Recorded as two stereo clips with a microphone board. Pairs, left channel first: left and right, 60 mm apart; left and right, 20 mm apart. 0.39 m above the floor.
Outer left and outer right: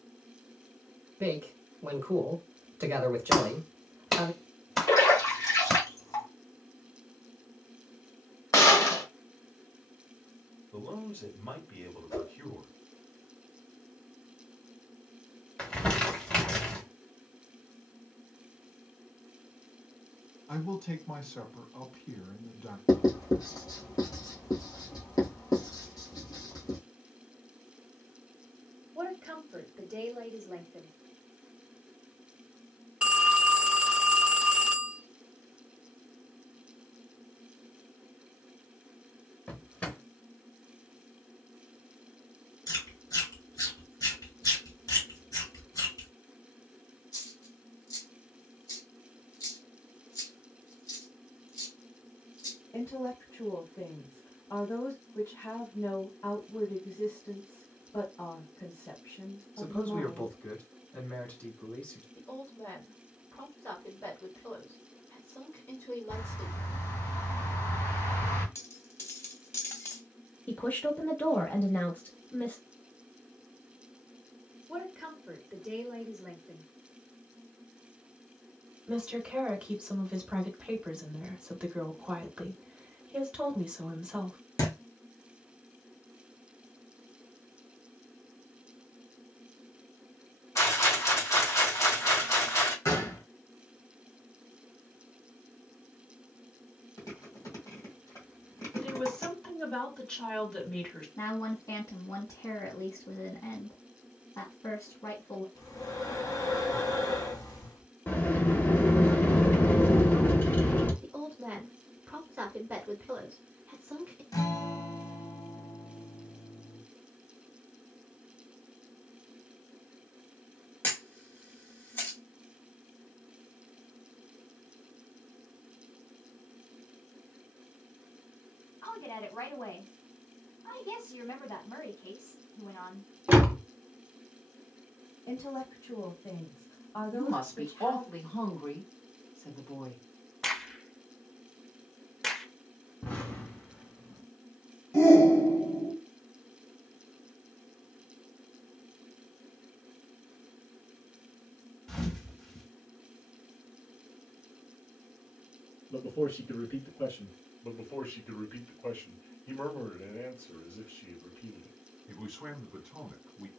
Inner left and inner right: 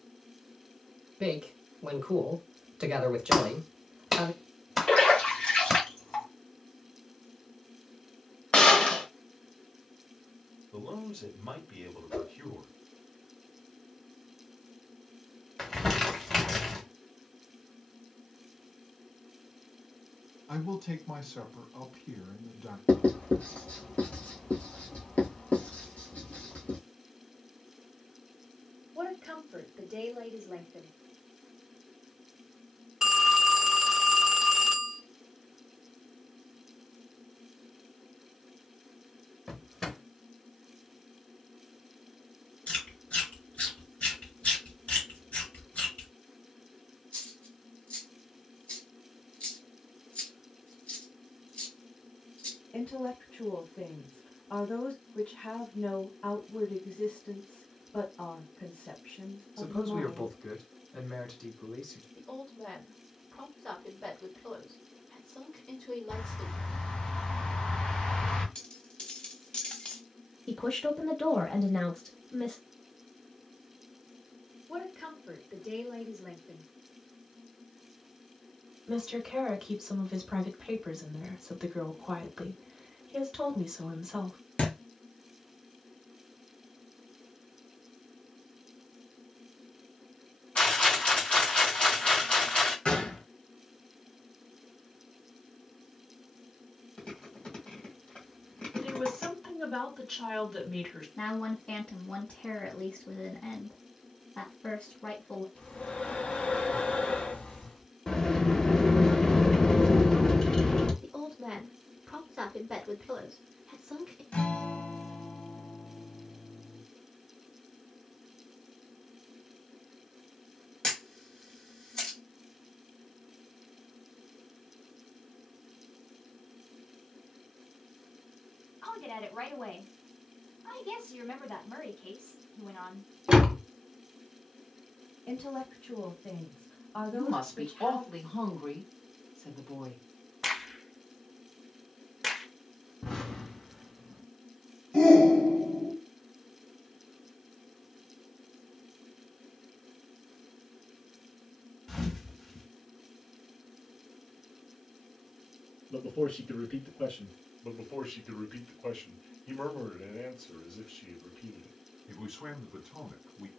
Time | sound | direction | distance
1.2 | a man speaking | 35° right (ahead or behind) | 0.9 m
3.3 | a clap | 5° left (ahead or behind) | 1.0 m
4.9 | a splash | 65° left (ahead or behind) | 2.0 m
8.5 | a gunshot | 55° left (ahead or behind) | 1.0 m
10.7 | a man speaking | 30° left (ahead or behind) | 1.5 m
12.1 | a whoosh | 70° left (ahead or behind) | 1.9 m
15.6 | crumpling | 15° left (ahead or behind) | 1.2 m
20.5 | a man speaking | 15° left (ahead or behind) | 0.9 m
22.9 | writing | 85° left | 1.5 m
28.9 | a woman speaking | 15° right (ahead or behind) | 1.2 m
33.0 | a phone ringing | 15° right (ahead or behind) | 0.5 m
39.5 | a drawer | 25° left (ahead or behind) | 0.9 m
42.7 | chewing | 75° left (ahead or behind) | 2 m
47.1 | a dropped coin | 75° left (ahead or behind) | 1.2 m
52.7 | a woman speaking | 60° left (ahead or behind) | 1.7 m
59.6 | a man speaking | 25° left (ahead or behind) | 1.4 m
62.1 | a woman speaking | 40° left (ahead or behind) | 1.7 m
66.1 | a bird | 60° left (ahead or behind) | 2.5 m
68.5 | a dropped coin | 45° left (ahead or behind) | 0.8 m
70.5 | a woman speaking | 30° left (ahead or behind) | 1.0 m
74.7 | a woman speaking | 10° right (ahead or behind) | 1.0 m
78.9 | a woman speaking | 20° right (ahead or behind) | 1.2 m
84.6 | a thud | 75° left (ahead or behind) | 1.2 m
90.5 | a rattle | 55° left (ahead or behind) | 2.5 m
92.8 | a gunshot | 60° left (ahead or behind) | 1.4 m
97.0 | chewing | 60° left (ahead or behind) | 1.9 m
98.7 | a woman speaking | 15° left (ahead or behind) | 1.4 m
101.2 | a woman speaking | 60° left (ahead or behind) | 2 m
105.5 | breathing | 80° left | 1.0 m
108.1 | a sliding door | 35° left (ahead or behind) | 0.7 m
111.0 | a woman speaking | 30° right (ahead or behind) | 1.4 m
114.3 | a guitar | 70° left (ahead or behind) | 0.6 m
120.8 | a camera shutter | 30° left (ahead or behind) | 1.3 m
128.8 | a woman speaking | 60° left (ahead or behind) | 2.5 m
133.3 | a door slam | 30° right (ahead or behind) | 1.2 m
135.3 | a woman speaking | 65° left (ahead or behind) | 2.5 m
137.1 | a woman speaking | 35° left (ahead or behind) | 1.2 m
140.4 | a crack | 5° left (ahead or behind) | 0.5 m
143.0 | an explosion | 25° left (ahead or behind) | 1.4 m
144.9 | a shout | 50° left (ahead or behind) | 1.5 m
151.9 | a thud | 10° left (ahead or behind) | 0.9 m
155.9 | a man speaking | 50° left (ahead or behind) | 2 m
157.6 | a man speaking | 30° left (ahead or behind) | 1.6 m
162.1 | a man speaking | 5° right (ahead or behind) | 1.4 m